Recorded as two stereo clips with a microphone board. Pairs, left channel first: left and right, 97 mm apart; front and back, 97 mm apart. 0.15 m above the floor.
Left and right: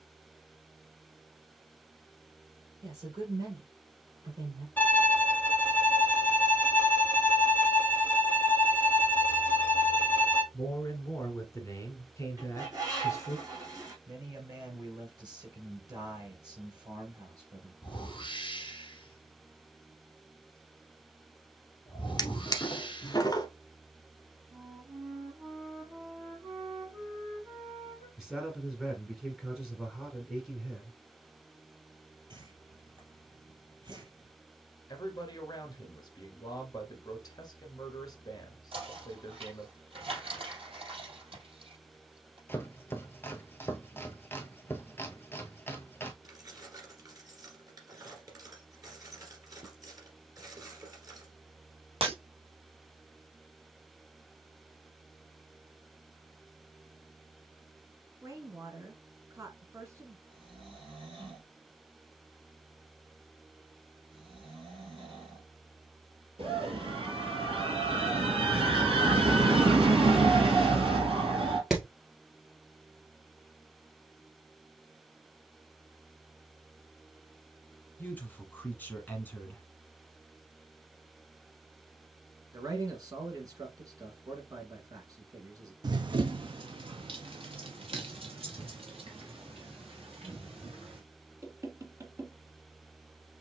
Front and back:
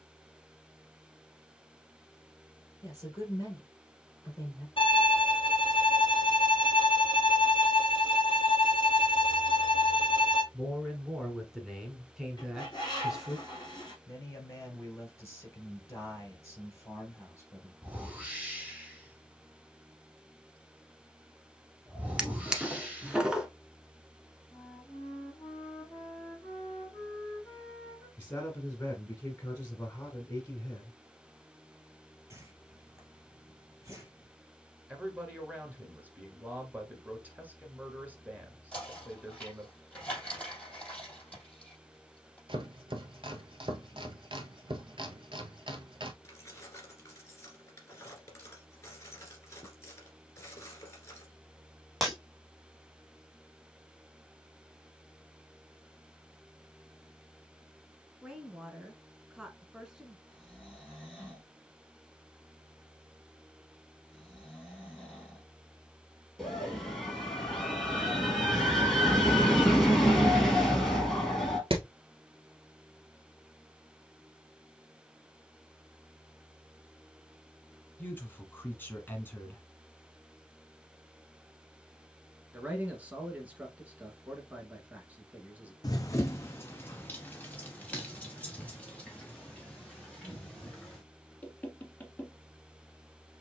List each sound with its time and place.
2.8 s a woman speaking: 45° right, 3.5 m
4.8 s a violin: 20° left, 0.7 m
10.5 s a man speaking: 100° left, 1.3 m
12.4 s a bird: 40° right, 3 m
14.1 s a man speaking: 55° right, 2.5 m
17.8 s a whoosh: 105° left, 1.6 m
22.2 s a drawer: 100° left, 0.9 m
24.5 s a flute: 80° right, 4 m
28.2 s a man speaking: 5° right, 1.2 m
32.3 s a whoosh: 120° right, 1.9 m
34.9 s a man speaking: 115° left, 1.7 m
38.7 s knocking: 75° right, 4 m
42.5 s chopping: 155° left, 0.8 m
46.2 s keys jangling: 50° right, 1.7 m
52.0 s breaking glass: 90° right, 1.9 m
58.2 s a woman speaking: 100° right, 1.2 m
60.3 s snoring: 80° right, 3 m
66.4 s a scream: 85° right, 3.5 m
71.7 s hammering: 175° right, 1.6 m
78.0 s a man speaking: 40° left, 1.4 m
82.5 s a man speaking: 110° right, 1.4 m
85.8 s running footsteps: 45° right, 0.5 m; by 91.0 s 80° right, 3.5 m
91.4 s knocking: 60° right, 0.9 m